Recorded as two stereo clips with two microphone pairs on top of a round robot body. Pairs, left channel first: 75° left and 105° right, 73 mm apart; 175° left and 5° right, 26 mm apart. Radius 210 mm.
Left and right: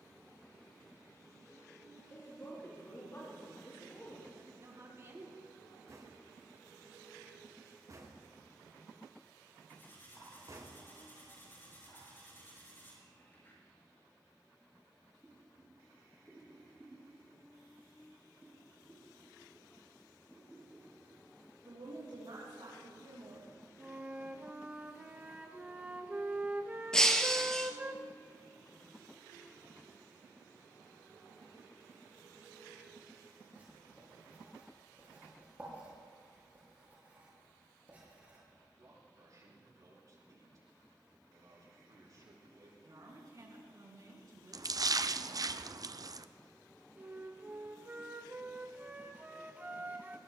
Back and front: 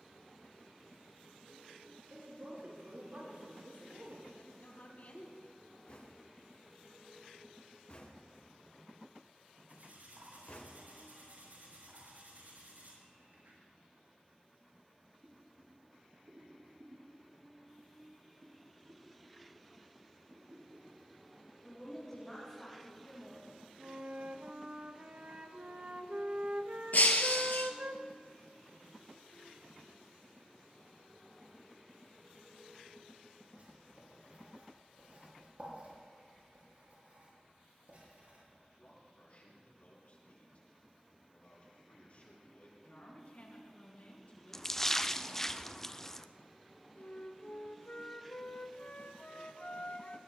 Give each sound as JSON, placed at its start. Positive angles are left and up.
{"t": 2.1, "sound": "a woman speaking", "azimuth_deg": 15, "distance_m": 6.0}
{"t": 4.4, "sound": "a woman speaking", "azimuth_deg": -160, "distance_m": 3.5}
{"t": 5.9, "sound": "knocking", "azimuth_deg": -145, "distance_m": 2.5}
{"t": 9.7, "sound": "cutlery clinking", "azimuth_deg": 10, "distance_m": 6.0}
{"t": 15.2, "sound": "boiling", "azimuth_deg": -25, "distance_m": 5.0}
{"t": 21.6, "sound": "a woman speaking", "azimuth_deg": -105, "distance_m": 4.5}
{"t": 23.8, "sound": "a flute", "azimuth_deg": -40, "distance_m": 1.3}
{"t": 26.9, "sound": "breaking glass", "azimuth_deg": 155, "distance_m": 1.2}
{"t": 33.6, "sound": "writing", "azimuth_deg": -40, "distance_m": 6.5}
{"t": 38.8, "sound": "a man speaking", "azimuth_deg": -145, "distance_m": 6.5}
{"t": 42.8, "sound": "a woman speaking", "azimuth_deg": -145, "distance_m": 4.5}
{"t": 44.5, "sound": "a splash", "azimuth_deg": -110, "distance_m": 0.9}
{"t": 47.0, "sound": "a flute", "azimuth_deg": -170, "distance_m": 1.4}